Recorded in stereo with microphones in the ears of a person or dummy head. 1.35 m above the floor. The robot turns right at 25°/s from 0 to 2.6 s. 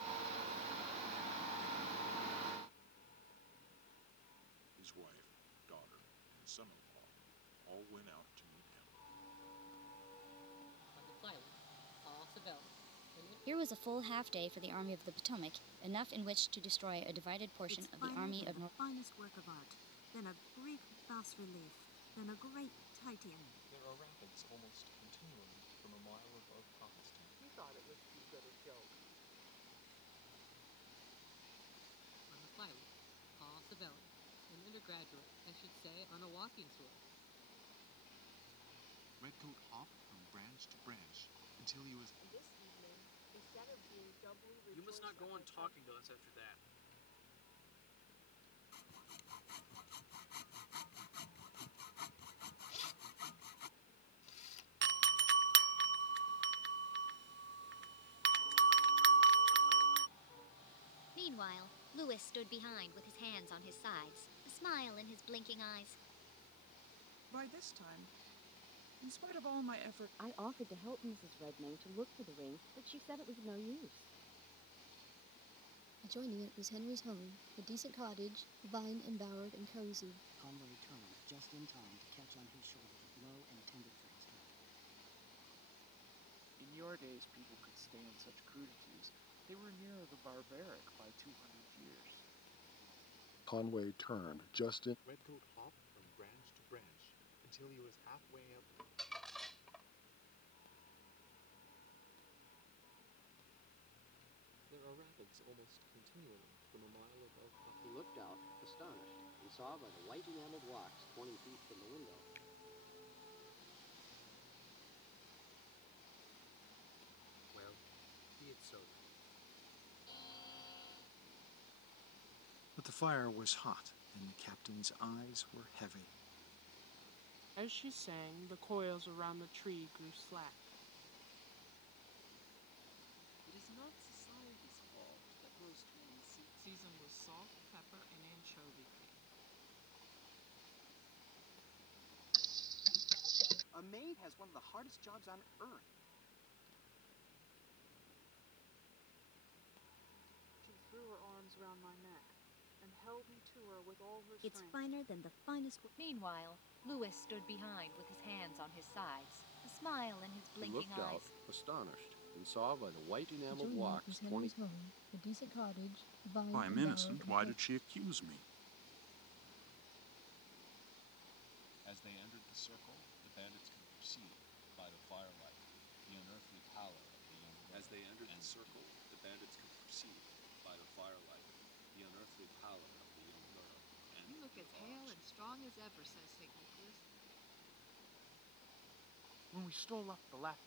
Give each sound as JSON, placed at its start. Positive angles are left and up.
{"t": 4.8, "sound": "a man speaking", "side_deg": -80}
{"t": 10.9, "sound": "a man speaking", "side_deg": 30}
{"t": 13.5, "sound": "a woman speaking", "side_deg": -30}
{"t": 17.7, "sound": "a woman speaking", "side_deg": 60}
{"t": 23.7, "sound": "a man speaking", "side_deg": 45}
{"t": 27.4, "sound": "a woman speaking", "side_deg": -15}
{"t": 32.3, "sound": "a man speaking", "side_deg": 25}
{"t": 39.2, "sound": "a man speaking", "side_deg": -25}
{"t": 42.2, "sound": "a woman speaking", "side_deg": 80}
{"t": 44.7, "sound": "a man speaking", "side_deg": 80}
{"t": 48.7, "sound": "sawing", "side_deg": 65}
{"t": 52.7, "sound": "keys jangling", "side_deg": 40}
{"t": 54.8, "sound": "a doorbell", "side_deg": -50}
{"t": 61.2, "sound": "a woman speaking", "side_deg": 45}
{"t": 67.3, "sound": "a woman speaking", "side_deg": -75}
{"t": 70.2, "sound": "a woman speaking", "side_deg": -10}
{"t": 76.0, "sound": "a woman speaking", "side_deg": -20}
{"t": 80.4, "sound": "a man speaking", "side_deg": -15}
{"t": 86.6, "sound": "a man speaking", "side_deg": -15}
{"t": 93.5, "sound": "a man speaking", "side_deg": 30}
{"t": 95.0, "sound": "a man speaking", "side_deg": 50}
{"t": 98.8, "sound": "crumpling", "side_deg": 0}
{"t": 104.7, "sound": "a man speaking", "side_deg": -50}
{"t": 107.8, "sound": "a man speaking", "side_deg": 0}
{"t": 112.3, "sound": "a finger snap", "side_deg": 15}
{"t": 117.5, "sound": "a man speaking", "side_deg": 70}
{"t": 120.1, "sound": "a buzzer", "side_deg": 25}
{"t": 122.8, "sound": "a man speaking", "side_deg": 75}
{"t": 127.6, "sound": "a woman speaking", "side_deg": -30}
{"t": 133.5, "sound": "a woman speaking", "side_deg": 60}
{"t": 136.6, "sound": "a woman speaking", "side_deg": -15}
{"t": 142.3, "sound": "typing on a keyboard", "side_deg": -25}
{"t": 143.7, "sound": "a man speaking", "side_deg": 20}
{"t": 150.6, "sound": "a woman speaking", "side_deg": -20}
{"t": 154.4, "sound": "a woman speaking", "side_deg": 65}
{"t": 156.0, "sound": "a woman speaking", "side_deg": 15}
{"t": 160.6, "sound": "a man speaking", "side_deg": -40}
{"t": 163.5, "sound": "a woman speaking", "side_deg": 65}
{"t": 166.5, "sound": "a man speaking", "side_deg": -75}
{"t": 171.8, "sound": "a man speaking", "side_deg": 30}
{"t": 177.7, "sound": "a man speaking", "side_deg": -70}
{"t": 184.3, "sound": "a woman speaking", "side_deg": 0}
{"t": 189.5, "sound": "a man speaking", "side_deg": -10}